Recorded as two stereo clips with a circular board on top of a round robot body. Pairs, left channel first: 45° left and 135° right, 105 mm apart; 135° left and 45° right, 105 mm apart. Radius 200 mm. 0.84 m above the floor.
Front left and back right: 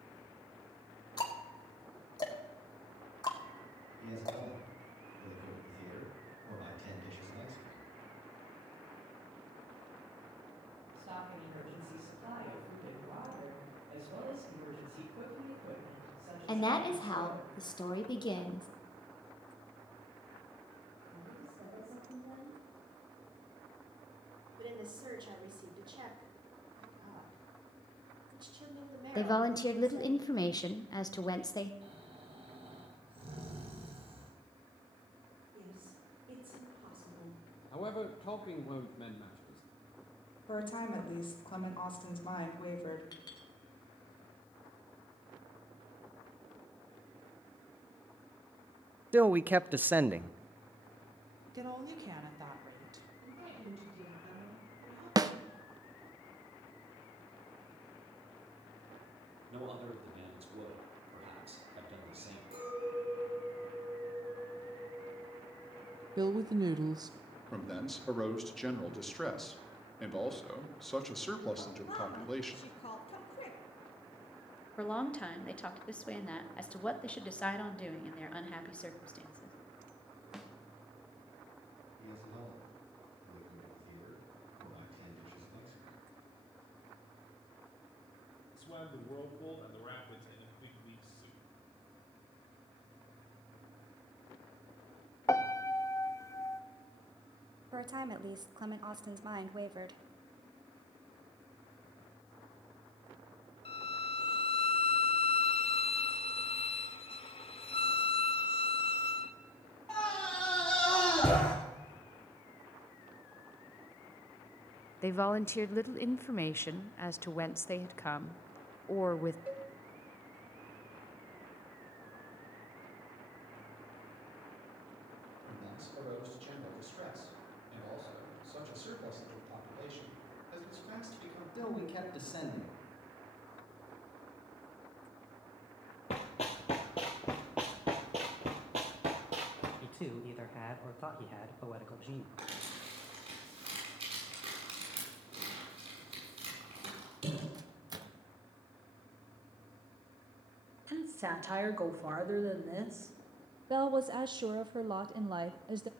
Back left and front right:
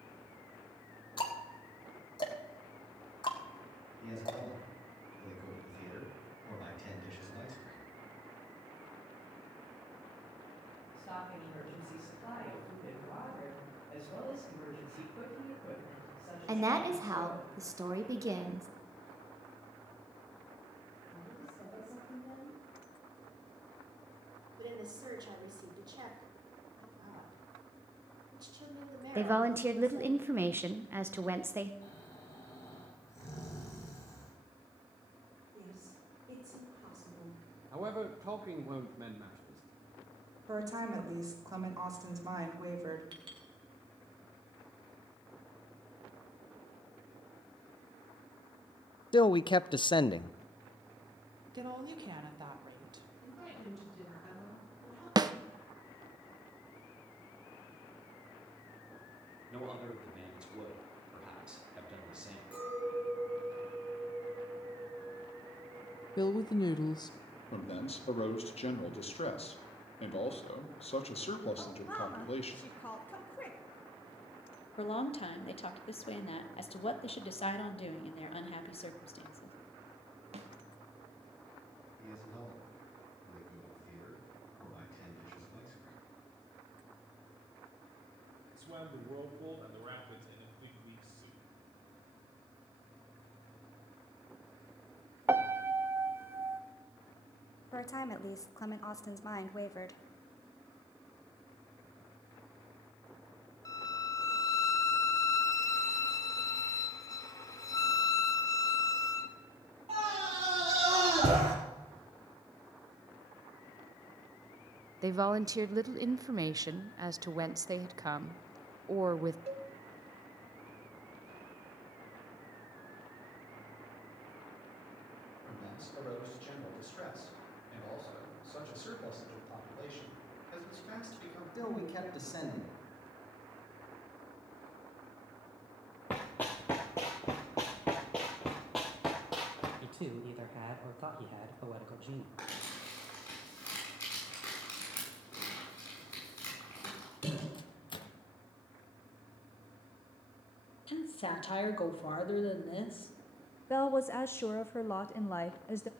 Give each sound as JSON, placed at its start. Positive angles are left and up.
{"t": 1.2, "sound": "ticking", "azimuth_deg": 95, "distance_m": 1.9}
{"t": 4.0, "sound": "a man speaking", "azimuth_deg": -135, "distance_m": 9.0}
{"t": 10.9, "sound": "a woman speaking", "azimuth_deg": -150, "distance_m": 7.0}
{"t": 16.5, "sound": "a woman speaking", "azimuth_deg": 10, "distance_m": 1.4}
{"t": 21.1, "sound": "a woman speaking", "azimuth_deg": -135, "distance_m": 5.5}
{"t": 24.6, "sound": "a woman speaking", "azimuth_deg": -90, "distance_m": 3.0}
{"t": 29.1, "sound": "a woman speaking", "azimuth_deg": 15, "distance_m": 0.9}
{"t": 31.8, "sound": "snoring", "azimuth_deg": -165, "distance_m": 2.5}
{"t": 35.5, "sound": "a woman speaking", "azimuth_deg": -105, "distance_m": 4.5}
{"t": 37.7, "sound": "a man speaking", "azimuth_deg": 10, "distance_m": 1.1}
{"t": 40.5, "sound": "a woman speaking", "azimuth_deg": 10, "distance_m": 3.0}
{"t": 43.1, "sound": "a clink", "azimuth_deg": -5, "distance_m": 2.0}
{"t": 49.1, "sound": "a man speaking", "azimuth_deg": 155, "distance_m": 0.6}
{"t": 51.5, "sound": "a woman speaking", "azimuth_deg": -85, "distance_m": 1.7}
{"t": 53.2, "sound": "a woman speaking", "azimuth_deg": -135, "distance_m": 8.0}
{"t": 55.2, "sound": "a snare drum", "azimuth_deg": -85, "distance_m": 0.8}
{"t": 59.5, "sound": "a man speaking", "azimuth_deg": -125, "distance_m": 3.0}
{"t": 62.5, "sound": "a clink", "azimuth_deg": -125, "distance_m": 9.0}
{"t": 66.2, "sound": "a woman speaking", "azimuth_deg": 180, "distance_m": 0.6}
{"t": 67.5, "sound": "a man speaking", "azimuth_deg": 135, "distance_m": 1.7}
{"t": 71.6, "sound": "a woman speaking", "azimuth_deg": 65, "distance_m": 2.0}
{"t": 74.8, "sound": "a woman speaking", "azimuth_deg": 125, "distance_m": 1.5}
{"t": 80.3, "sound": "a snare drum", "azimuth_deg": -50, "distance_m": 1.6}
{"t": 82.0, "sound": "a man speaking", "azimuth_deg": -150, "distance_m": 8.5}
{"t": 88.6, "sound": "a man speaking", "azimuth_deg": -5, "distance_m": 2.5}
{"t": 95.3, "sound": "a piano", "azimuth_deg": 5, "distance_m": 1.1}
{"t": 97.7, "sound": "a woman speaking", "azimuth_deg": -175, "distance_m": 1.1}
{"t": 103.7, "sound": "a violin", "azimuth_deg": 75, "distance_m": 0.8}
{"t": 109.9, "sound": "a scream", "azimuth_deg": -35, "distance_m": 3.0}
{"t": 115.0, "sound": "a woman speaking", "azimuth_deg": -10, "distance_m": 0.6}
{"t": 119.5, "sound": "a cowbell", "azimuth_deg": -60, "distance_m": 0.7}
{"t": 125.5, "sound": "a man speaking", "azimuth_deg": -150, "distance_m": 6.5}
{"t": 131.6, "sound": "a man speaking", "azimuth_deg": 85, "distance_m": 3.5}
{"t": 136.1, "sound": "running footsteps", "azimuth_deg": 60, "distance_m": 1.2}
{"t": 139.8, "sound": "a man speaking", "azimuth_deg": -25, "distance_m": 1.2}
{"t": 142.4, "sound": "crumpling", "azimuth_deg": -155, "distance_m": 7.0}
{"t": 147.5, "sound": "a microwave", "azimuth_deg": 175, "distance_m": 0.9}
{"t": 150.9, "sound": "a woman speaking", "azimuth_deg": 160, "distance_m": 1.6}
{"t": 153.7, "sound": "a woman speaking", "azimuth_deg": -165, "distance_m": 0.6}